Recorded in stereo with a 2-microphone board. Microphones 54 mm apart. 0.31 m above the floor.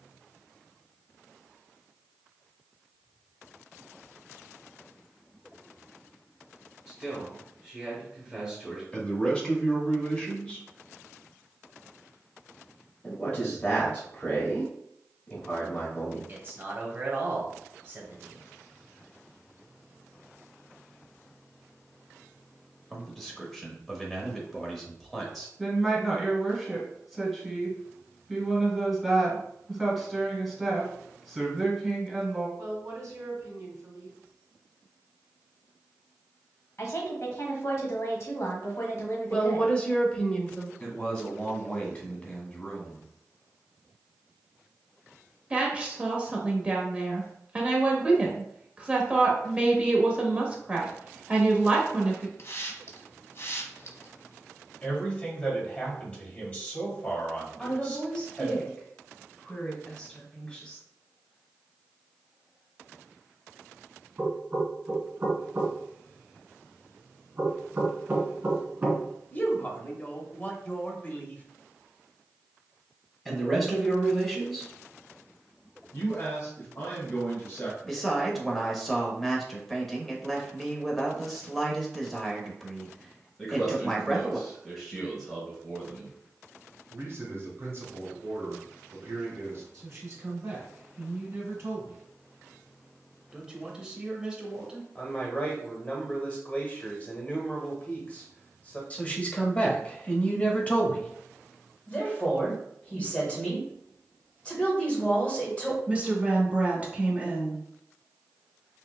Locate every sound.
6.9 s a man speaking: centre (ahead or behind), 1.4 m
8.9 s a man speaking: 15° left (ahead or behind), 1.1 m
13.0 s a man speaking: 25° left (ahead or behind), 1.5 m
16.3 s a man speaking: 40° right (ahead or behind), 1.6 m
22.9 s a man speaking: 5° left (ahead or behind), 1.1 m
25.6 s a woman speaking: 10° right (ahead or behind), 1.5 m
32.6 s a woman speaking: 60° right (ahead or behind), 2 m
36.8 s a woman speaking: 50° left (ahead or behind), 1.3 m
39.3 s a woman speaking: 20° left (ahead or behind), 0.8 m
40.8 s a man speaking: 20° left (ahead or behind), 1.9 m
45.5 s a woman speaking: 20° right (ahead or behind), 0.9 m
52.4 s a hiss: 45° left (ahead or behind), 0.8 m
54.8 s a man speaking: 25° left (ahead or behind), 2 m
57.6 s a woman speaking: 15° left (ahead or behind), 1.4 m
64.2 s knocking: 35° right (ahead or behind), 2 m
69.3 s a man speaking: 30° left (ahead or behind), 0.9 m
73.2 s a man speaking: 5° left (ahead or behind), 1.8 m
75.9 s a man speaking: 40° left (ahead or behind), 1.9 m
77.8 s a man speaking: centre (ahead or behind), 0.9 m
83.4 s a man speaking: centre (ahead or behind), 1.8 m
86.9 s a man speaking: 45° right (ahead or behind), 1.4 m
89.7 s a man speaking: 50° right (ahead or behind), 2 m
93.3 s a man speaking: 15° right (ahead or behind), 1.0 m
95.0 s a man speaking: 25° left (ahead or behind), 1.1 m
98.9 s a man speaking: 25° left (ahead or behind), 1.2 m
101.9 s a woman speaking: 20° left (ahead or behind), 1.5 m
105.9 s a woman speaking: 25° right (ahead or behind), 1.4 m